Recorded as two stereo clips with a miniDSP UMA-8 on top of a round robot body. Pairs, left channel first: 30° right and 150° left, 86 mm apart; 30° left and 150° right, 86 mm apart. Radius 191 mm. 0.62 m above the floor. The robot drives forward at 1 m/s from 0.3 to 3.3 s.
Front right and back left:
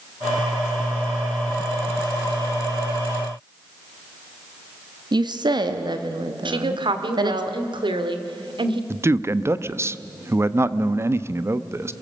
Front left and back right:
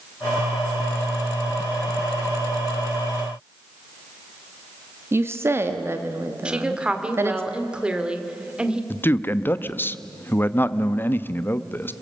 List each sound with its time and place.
5.1 s a woman speaking: 155° left, 1.5 m
6.5 s a woman speaking: 135° left, 2 m
8.9 s a man speaking: 95° left, 0.9 m